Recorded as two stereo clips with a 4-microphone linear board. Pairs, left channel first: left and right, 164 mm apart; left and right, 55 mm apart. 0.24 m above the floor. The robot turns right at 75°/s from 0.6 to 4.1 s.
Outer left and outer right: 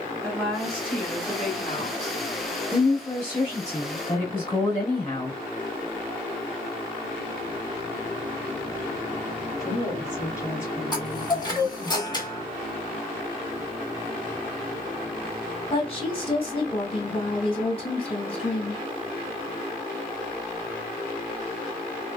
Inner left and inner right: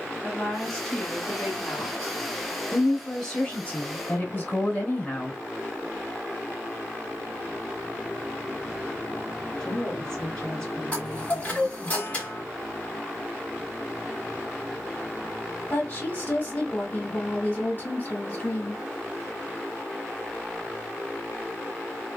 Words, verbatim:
Elias Q was a big help. We knew for a certainty that it was gold anyhow. But she's still sleepwalking while these old tombstones dream.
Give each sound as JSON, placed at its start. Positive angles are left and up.
{"t": 0.2, "sound": "a woman speaking", "azimuth_deg": 5, "distance_m": 1.5}
{"t": 2.7, "sound": "a woman speaking", "azimuth_deg": -30, "distance_m": 1.6}
{"t": 9.6, "sound": "a woman speaking", "side_deg": 15, "distance_m": 1.3}
{"t": 10.9, "sound": "a chime", "side_deg": 25, "distance_m": 1.3}
{"t": 15.7, "sound": "a woman speaking", "side_deg": 35, "distance_m": 1.9}